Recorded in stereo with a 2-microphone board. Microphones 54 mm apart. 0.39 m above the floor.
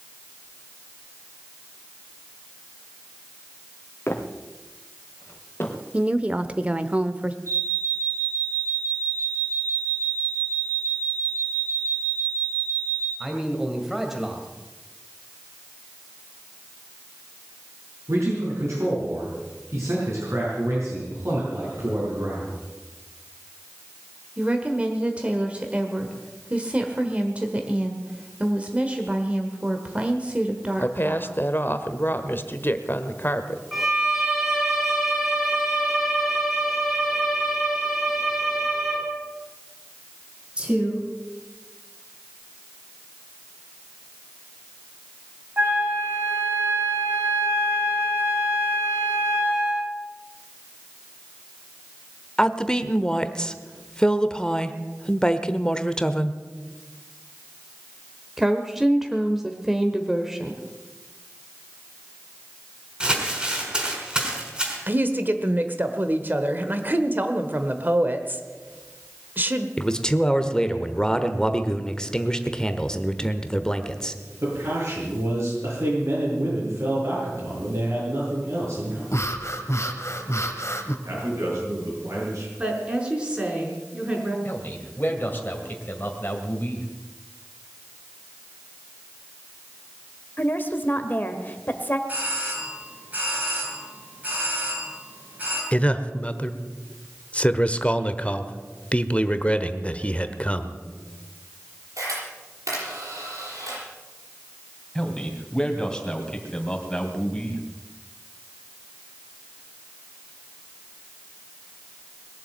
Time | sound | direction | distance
4.1 | footsteps | 50° left (ahead or behind) | 2.5 m
5.9 | a woman speaking | 25° right (ahead or behind) | 0.8 m
7.5 | an alarm | 60° right (ahead or behind) | 9 m
13.2 | a man speaking | 5° right (ahead or behind) | 2 m
18.1 | a man speaking | 65° right (ahead or behind) | 5 m
24.4 | a woman speaking | 20° right (ahead or behind) | 1.5 m
30.8 | a woman speaking | 45° left (ahead or behind) | 1.1 m
33.7 | a violin | 5° right (ahead or behind) | 4.5 m
40.6 | a woman speaking | 20° right (ahead or behind) | 4 m
45.6 | a flute | 35° right (ahead or behind) | 6.5 m
52.4 | a woman speaking | 15° left (ahead or behind) | 0.9 m
58.4 | a woman speaking | 5° right (ahead or behind) | 1.0 m
63.0 | crumpling | 15° right (ahead or behind) | 5 m
64.9 | a woman speaking | 35° right (ahead or behind) | 1.1 m
69.8 | a man speaking | 15° left (ahead or behind) | 1.2 m
74.4 | a man speaking | 65° right (ahead or behind) | 8 m
79.1 | breathing | 60° left (ahead or behind) | 1.5 m
81.0 | a man speaking | 70° right (ahead or behind) | 6.5 m
82.6 | a woman speaking | 20° right (ahead or behind) | 5 m
84.5 | a man speaking | 40° left (ahead or behind) | 2 m
90.4 | a woman speaking | 40° left (ahead or behind) | 1.7 m
92.1 | a doorbell | 30° right (ahead or behind) | 6.5 m
95.7 | a man speaking | 25° left (ahead or behind) | 1.0 m
102.0 | a camera shutter | 80° right | 8.5 m
105.0 | a man speaking | 15° left (ahead or behind) | 2.5 m